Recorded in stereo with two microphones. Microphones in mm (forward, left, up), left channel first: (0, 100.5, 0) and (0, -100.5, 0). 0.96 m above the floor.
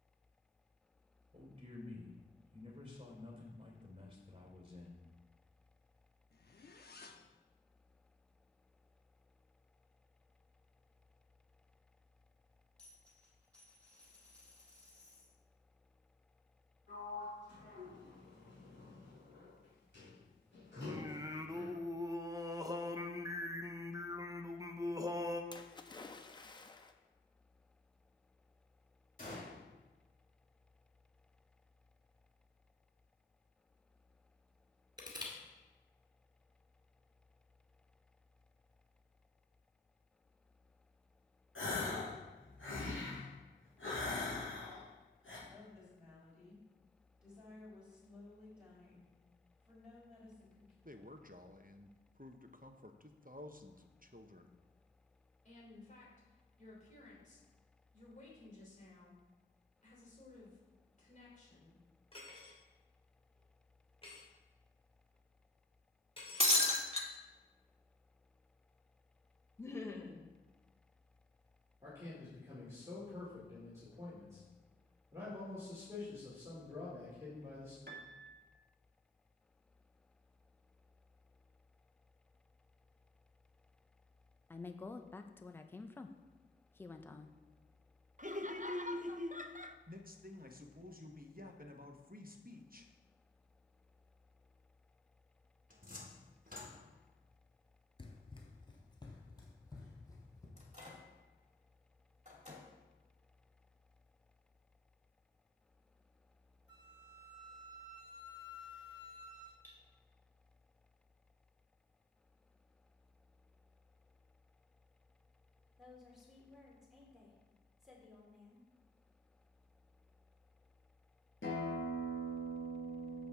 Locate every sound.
1.3 s a man speaking: 25° right (ahead or behind), 3 m
6.3 s a zipper: 55° left (ahead or behind), 0.7 m
12.8 s a dropped coin: 5° left (ahead or behind), 3.5 m
16.9 s a sliding door: 65° left (ahead or behind), 4 m
20.8 s singing: 15° right (ahead or behind), 0.6 m
25.5 s a splash: 20° left (ahead or behind), 0.6 m
29.2 s a gunshot: 45° left (ahead or behind), 3 m
35.0 s crushing: 20° right (ahead or behind), 2 m
41.5 s a gasp: 85° left, 4 m
45.5 s a woman speaking: 5° right (ahead or behind), 4.5 m
50.9 s a man speaking: 45° right (ahead or behind), 0.6 m
55.5 s a woman speaking: 40° left (ahead or behind), 3 m
62.1 s cutlery clinking: 30° left (ahead or behind), 2 m
66.4 s breaking glass: 35° right (ahead or behind), 0.9 m
69.6 s laughter: 15° left (ahead or behind), 1.1 m
71.8 s a man speaking: 15° right (ahead or behind), 2.5 m
77.9 s a piano: 55° right (ahead or behind), 1.0 m
84.5 s a woman speaking: 10° left (ahead or behind), 0.5 m
88.2 s laughter: 40° right (ahead or behind), 0.5 m
89.9 s a man speaking: 45° right (ahead or behind), 1.0 m
95.7 s a cupboard door: 45° right (ahead or behind), 1.5 m
98.0 s running footsteps: 25° left (ahead or behind), 1.1 m; by 100.5 s 15° left (ahead or behind), 2.5 m
100.6 s a microwave: 35° right (ahead or behind), 2.0 m
106.7 s a flute: 70° left (ahead or behind), 1.3 m
109.6 s cutlery clinking: 10° left (ahead or behind), 3.5 m
115.8 s a woman speaking: centre (ahead or behind), 2.5 m
121.4 s a guitar: 75° left (ahead or behind), 3 m